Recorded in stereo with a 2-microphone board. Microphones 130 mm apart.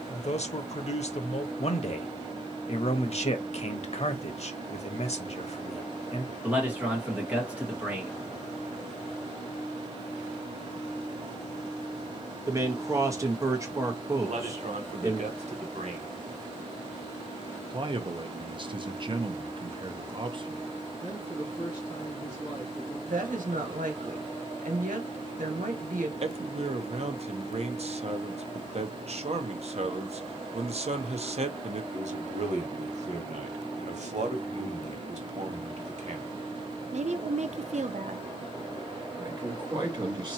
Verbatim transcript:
And thus were produced the mo- One day, a Roman ship came to Carthage with a messenger from them. And blood is drawn from the guts to the brain. The man crossed in birch bark boats. Blood is drawn from the guts to the brain. Pliable, at least, is a gentleman compared with obstinate. Then for the first time in his life, that is not likely. And yet, there might be a... Everywhere around him reigns silence, but that charming silence when the sun has set and it was a brilliantly clear night, and a flood of moonlight was pouring into the camp. Maybe it will make you feel bad. I can quite understand.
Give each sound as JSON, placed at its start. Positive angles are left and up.
{"t": 0.1, "sound": "a man speaking", "side_deg": 60, "distance_m": 0.6}
{"t": 1.6, "sound": "a man speaking", "side_deg": 55, "distance_m": 0.8}
{"t": 6.4, "sound": "a man speaking", "side_deg": -15, "distance_m": 2.0}
{"t": 12.5, "sound": "a man speaking", "side_deg": -25, "distance_m": 1.2}
{"t": 14.2, "sound": "a man speaking", "side_deg": -60, "distance_m": 1.1}
{"t": 17.7, "sound": "a man speaking", "side_deg": -40, "distance_m": 0.7}
{"t": 21.0, "sound": "a man speaking", "side_deg": 35, "distance_m": 1.9}
{"t": 23.1, "sound": "a woman speaking", "side_deg": -85, "distance_m": 1.3}
{"t": 26.2, "sound": "a man speaking", "side_deg": -55, "distance_m": 0.7}
{"t": 31.9, "sound": "a man speaking", "side_deg": -60, "distance_m": 1.1}
{"t": 36.9, "sound": "a woman speaking", "side_deg": -65, "distance_m": 0.6}
{"t": 39.2, "sound": "a man speaking", "side_deg": -35, "distance_m": 2.5}